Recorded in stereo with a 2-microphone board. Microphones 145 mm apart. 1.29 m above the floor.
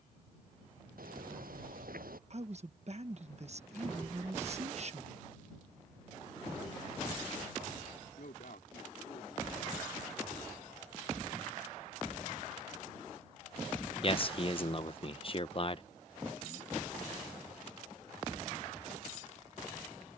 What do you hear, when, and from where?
1.0 s footsteps: 80° right
2.3 s a man speaking: 50° right (ahead or behind)
8.2 s a man speaking: 80° left
14.0 s a man speaking: 40° left (ahead or behind)